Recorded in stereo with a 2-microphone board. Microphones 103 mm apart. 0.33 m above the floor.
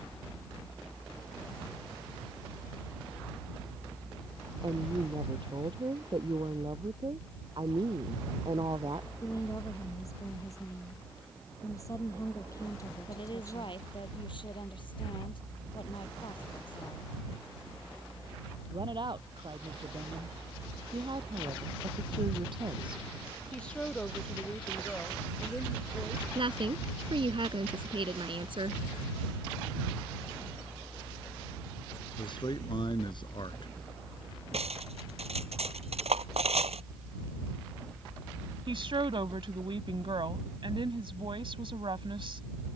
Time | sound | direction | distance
4.6 | a woman speaking | 50° right (ahead or behind) | ?
9.2 | a woman speaking | 30° left (ahead or behind) | ?
13.1 | a woman speaking | 50° left (ahead or behind) | ?
18.7 | a man speaking | 50° right (ahead or behind) | ?
20.9 | a woman speaking | 55° right (ahead or behind) | ?
23.5 | a woman speaking | 10° left (ahead or behind) | ?
26.4 | a woman speaking | 55° right (ahead or behind) | ?
32.2 | a man speaking | 50° left (ahead or behind) | ?
34.5 | cutlery clinking | 85° right | ?
38.7 | a woman speaking | 55° right (ahead or behind) | ?